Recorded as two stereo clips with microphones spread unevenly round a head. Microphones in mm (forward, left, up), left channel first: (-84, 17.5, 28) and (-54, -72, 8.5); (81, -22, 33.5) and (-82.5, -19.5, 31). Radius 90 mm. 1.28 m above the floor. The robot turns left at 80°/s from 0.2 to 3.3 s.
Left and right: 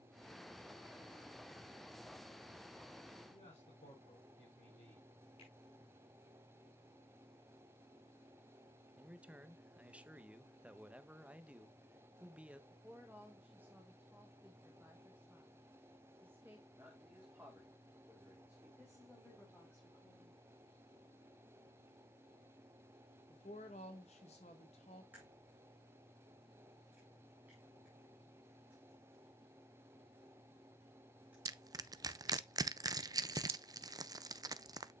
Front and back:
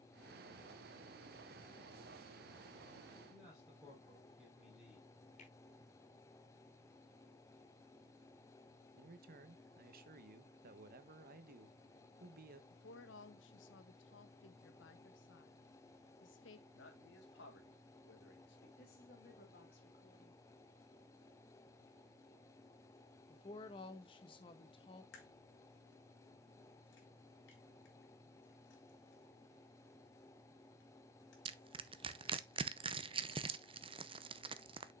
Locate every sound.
3.3 s a man speaking: 90° left, 4.5 m
5.4 s a finger snap: 50° left, 3.5 m
9.0 s a man speaking: 150° right, 1.1 m
12.7 s a woman speaking: 10° left, 1.0 m
16.7 s a man speaking: 5° left, 3 m
18.8 s a woman speaking: 30° left, 3 m
23.3 s a woman speaking: 60° left, 1.2 m
25.1 s a crack: 10° left, 3 m
31.4 s crushing: 120° right, 0.6 m